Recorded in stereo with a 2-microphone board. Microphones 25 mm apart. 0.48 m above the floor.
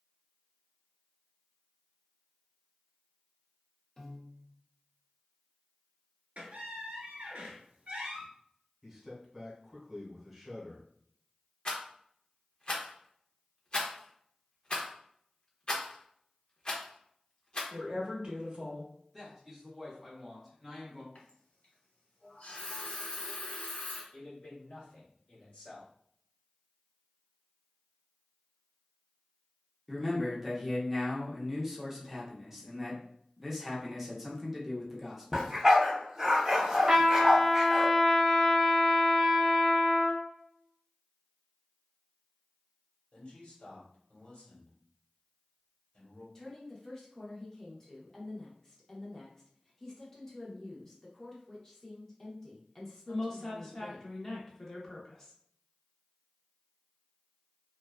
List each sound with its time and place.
4.0 s a piano: 10° left (ahead or behind), 0.6 m
6.4 s a squeak: 60° right (ahead or behind), 0.7 m
8.8 s a man speaking: 15° right (ahead or behind), 1.3 m
11.7 s a rattle: 35° left (ahead or behind), 0.6 m
17.7 s a woman speaking: 40° right (ahead or behind), 1.0 m
19.1 s a man speaking: 5° right (ahead or behind), 0.7 m
21.1 s a running tap: 55° left (ahead or behind), 1.2 m
24.1 s a man speaking: 30° left (ahead or behind), 1.6 m
29.9 s a man speaking: 15° right (ahead or behind), 0.7 m
35.3 s a dog barking: 20° right (ahead or behind), 0.7 m
36.9 s a trumpet: 25° right (ahead or behind), 0.9 m
43.1 s a man speaking: 45° left (ahead or behind), 1.4 m
46.4 s a woman speaking: 15° left (ahead or behind), 0.7 m
53.1 s a woman speaking: 20° left (ahead or behind), 0.7 m